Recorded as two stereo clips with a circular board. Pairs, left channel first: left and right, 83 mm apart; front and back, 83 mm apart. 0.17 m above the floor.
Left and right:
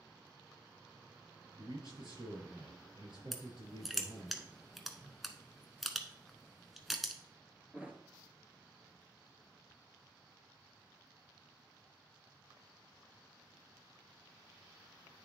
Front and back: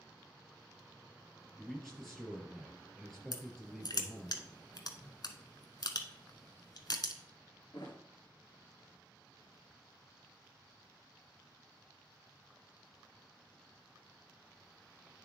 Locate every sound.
1.6 s a man speaking: 85° right, 4.5 m
3.3 s crushing: straight ahead, 0.8 m
7.7 s a thud: 15° right, 1.2 m